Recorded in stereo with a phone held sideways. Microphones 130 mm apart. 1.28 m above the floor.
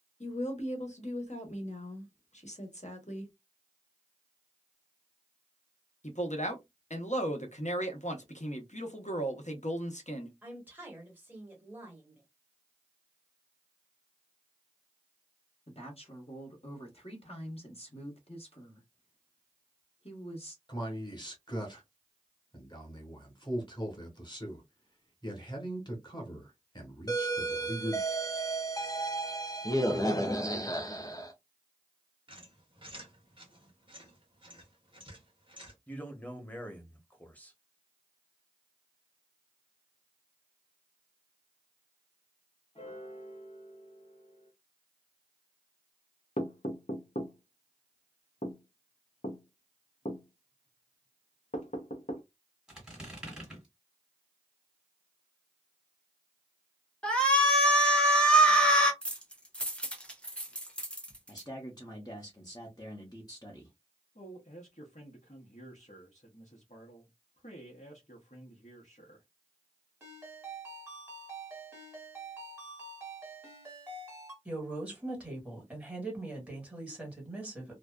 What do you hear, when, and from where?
0.2 s a woman speaking: 65° left (ahead or behind), 0.9 m
6.0 s a man speaking: 65° left (ahead or behind), 0.6 m
10.4 s a woman speaking: 15° right (ahead or behind), 1.4 m
15.7 s a woman speaking: 50° left (ahead or behind), 0.7 m
20.7 s a man speaking: 35° left (ahead or behind), 1.1 m
27.1 s a doorbell: 30° left (ahead or behind), 0.5 m
32.3 s a squeak: 40° right (ahead or behind), 1.0 m
35.9 s a man speaking: 10° left (ahead or behind), 0.8 m
42.8 s a piano: 50° left (ahead or behind), 0.9 m
46.4 s knocking: 70° left (ahead or behind), 0.6 m
52.7 s a squeak: 5° right (ahead or behind), 1.6 m
57.0 s a shout: 10° left (ahead or behind), 1.1 m
59.0 s keys jangling: 10° left (ahead or behind), 0.6 m
61.3 s a man speaking: 30° left (ahead or behind), 0.6 m
64.2 s a man speaking: 75° left (ahead or behind), 0.7 m
70.0 s a ringtone: 15° right (ahead or behind), 1.5 m
74.5 s a woman speaking: 10° right (ahead or behind), 1.4 m